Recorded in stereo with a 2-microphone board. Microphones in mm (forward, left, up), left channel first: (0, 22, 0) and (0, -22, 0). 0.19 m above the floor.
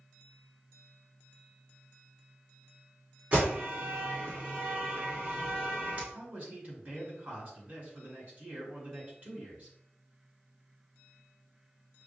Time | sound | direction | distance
3.3 | an alarm | 35° right (ahead or behind) | 1.8 m
6.1 | a man speaking | 40° right (ahead or behind) | 2 m